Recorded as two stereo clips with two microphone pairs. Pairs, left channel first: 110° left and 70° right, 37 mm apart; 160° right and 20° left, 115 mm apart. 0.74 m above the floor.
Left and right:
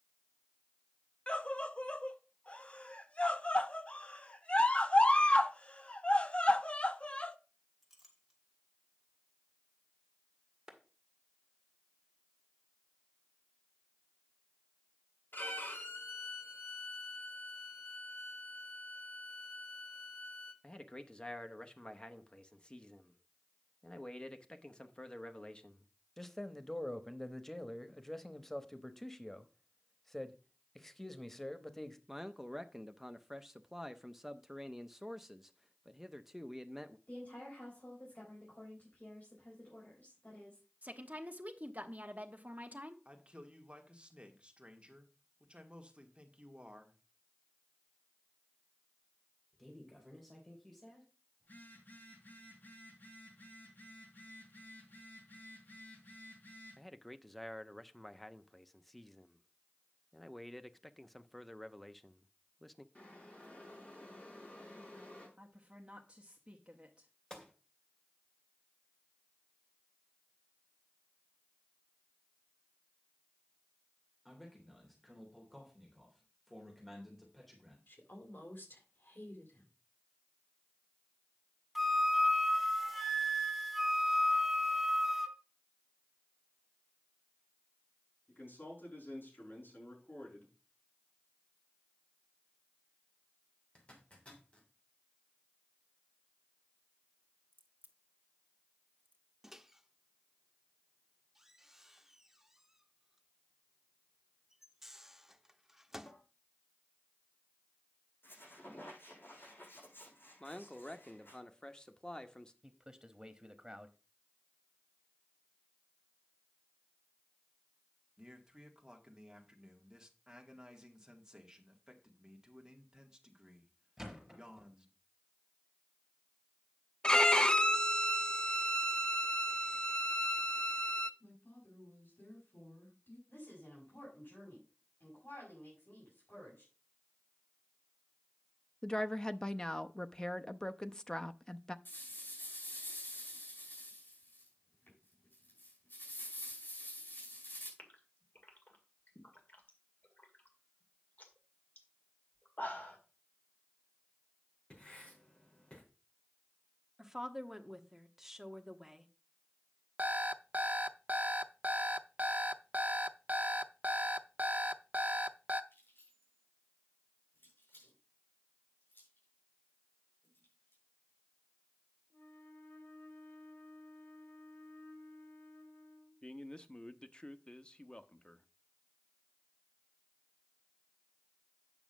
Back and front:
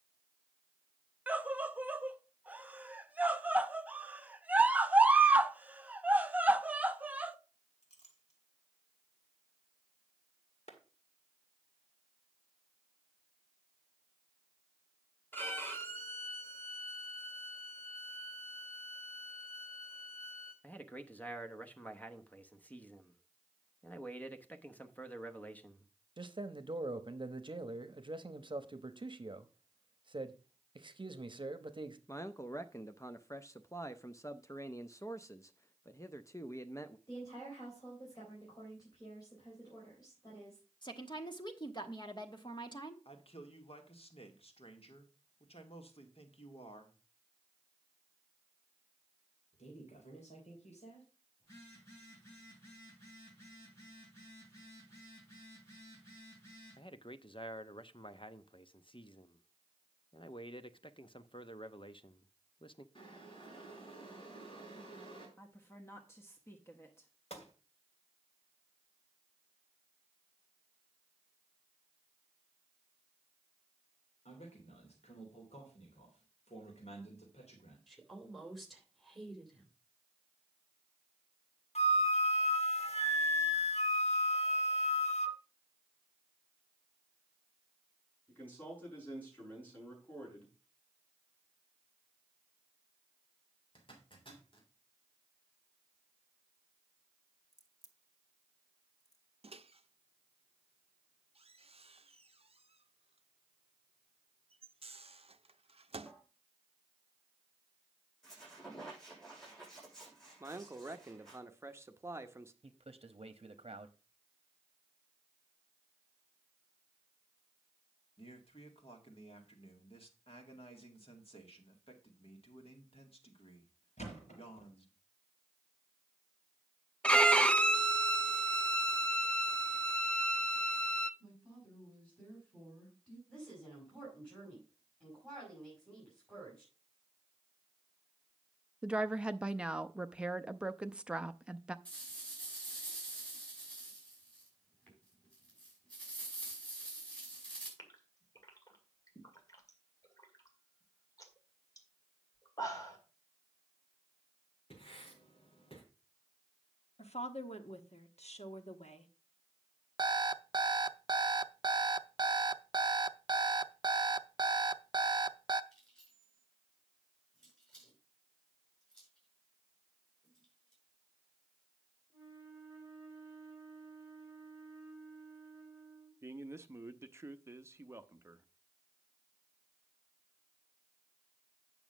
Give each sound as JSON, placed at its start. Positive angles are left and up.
{"t": 1.3, "sound": "a scream", "azimuth_deg": 90, "distance_m": 0.7}
{"t": 7.8, "sound": "a clink", "azimuth_deg": -155, "distance_m": 2.5}
{"t": 10.7, "sound": "a clap", "azimuth_deg": -145, "distance_m": 1.8}
{"t": 15.3, "sound": "a violin", "azimuth_deg": 130, "distance_m": 2.0}
{"t": 20.6, "sound": "a man speaking", "azimuth_deg": 140, "distance_m": 0.9}
{"t": 26.2, "sound": "a man speaking", "azimuth_deg": 30, "distance_m": 0.9}
{"t": 32.1, "sound": "a man speaking", "azimuth_deg": -145, "distance_m": 0.5}
{"t": 37.1, "sound": "a woman speaking", "azimuth_deg": 145, "distance_m": 4.0}
{"t": 40.8, "sound": "a woman speaking", "azimuth_deg": -115, "distance_m": 1.1}
{"t": 43.0, "sound": "a man speaking", "azimuth_deg": -130, "distance_m": 1.6}
{"t": 49.5, "sound": "a woman speaking", "azimuth_deg": -165, "distance_m": 3.0}
{"t": 51.4, "sound": "a phone buzzing", "azimuth_deg": 135, "distance_m": 7.0}
{"t": 56.8, "sound": "a man speaking", "azimuth_deg": -165, "distance_m": 0.6}
{"t": 63.0, "sound": "boiling", "azimuth_deg": 160, "distance_m": 5.5}
{"t": 65.4, "sound": "a woman speaking", "azimuth_deg": -105, "distance_m": 1.2}
{"t": 67.3, "sound": "a gunshot", "azimuth_deg": 180, "distance_m": 2.5}
{"t": 74.2, "sound": "a man speaking", "azimuth_deg": -165, "distance_m": 3.0}
{"t": 77.9, "sound": "a woman speaking", "azimuth_deg": 110, "distance_m": 3.0}
{"t": 81.8, "sound": "a flute", "azimuth_deg": -160, "distance_m": 1.3}
{"t": 88.3, "sound": "a man speaking", "azimuth_deg": 125, "distance_m": 7.5}
{"t": 93.8, "sound": "a zipper", "azimuth_deg": 165, "distance_m": 3.0}
{"t": 97.5, "sound": "a crack", "azimuth_deg": -100, "distance_m": 1.3}
{"t": 99.4, "sound": "a microwave", "azimuth_deg": 10, "distance_m": 0.5}
{"t": 106.0, "sound": "a cupboard door", "azimuth_deg": 120, "distance_m": 1.8}
{"t": 108.2, "sound": "a squeak", "azimuth_deg": 115, "distance_m": 7.0}
{"t": 110.4, "sound": "a man speaking", "azimuth_deg": 65, "distance_m": 0.9}
{"t": 112.6, "sound": "a man speaking", "azimuth_deg": -10, "distance_m": 0.8}
{"t": 118.2, "sound": "a man speaking", "azimuth_deg": -145, "distance_m": 2.0}
{"t": 124.0, "sound": "a thud", "azimuth_deg": -155, "distance_m": 4.5}
{"t": 127.0, "sound": "a violin", "azimuth_deg": 135, "distance_m": 0.6}
{"t": 131.2, "sound": "a woman speaking", "azimuth_deg": 125, "distance_m": 7.5}
{"t": 133.3, "sound": "a woman speaking", "azimuth_deg": 120, "distance_m": 6.0}
{"t": 138.8, "sound": "a woman speaking", "azimuth_deg": 85, "distance_m": 0.5}
{"t": 141.8, "sound": "a rattle", "azimuth_deg": 120, "distance_m": 5.5}
{"t": 147.8, "sound": "a gasp", "azimuth_deg": 145, "distance_m": 1.9}
{"t": 154.7, "sound": "writing", "azimuth_deg": 165, "distance_m": 4.5}
{"t": 157.0, "sound": "a woman speaking", "azimuth_deg": -150, "distance_m": 1.1}
{"t": 160.0, "sound": "an alarm clock", "azimuth_deg": -30, "distance_m": 0.5}
{"t": 165.7, "sound": "keys jangling", "azimuth_deg": 115, "distance_m": 6.0}
{"t": 172.1, "sound": "a flute", "azimuth_deg": 95, "distance_m": 2.0}
{"t": 176.2, "sound": "a man speaking", "azimuth_deg": 70, "distance_m": 0.7}